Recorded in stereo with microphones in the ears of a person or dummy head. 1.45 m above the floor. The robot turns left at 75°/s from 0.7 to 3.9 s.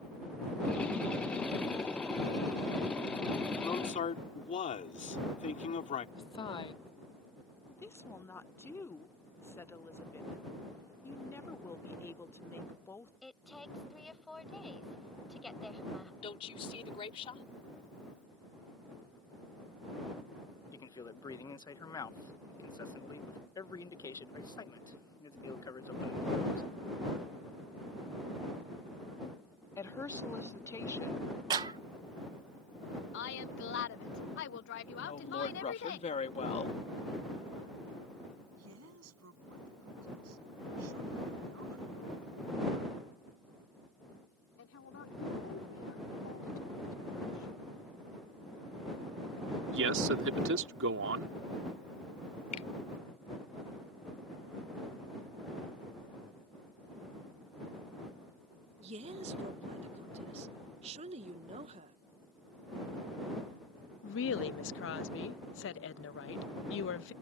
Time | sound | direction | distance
3.6 | a man speaking | centre (ahead or behind) | ?
6.2 | a woman speaking | 15° left (ahead or behind) | ?
7.7 | a woman speaking | 5° left (ahead or behind) | ?
13.2 | a woman speaking | 5° right (ahead or behind) | ?
16.2 | a woman speaking | 40° left (ahead or behind) | ?
20.7 | a man speaking | 10° left (ahead or behind) | ?
29.8 | a woman speaking | 5° left (ahead or behind) | ?
31.5 | a clap | 15° right (ahead or behind) | ?
33.1 | a woman speaking | 55° left (ahead or behind) | ?
35.0 | a woman speaking | 50° left (ahead or behind) | ?
38.6 | a woman speaking | 85° right | ?
44.6 | a woman speaking | 85° left | ?
49.7 | a man speaking | 65° right (ahead or behind) | ?
52.5 | a finger snap | 50° left (ahead or behind) | ?
58.8 | a woman speaking | 25° right (ahead or behind) | ?
64.0 | a woman speaking | 70° left (ahead or behind) | ?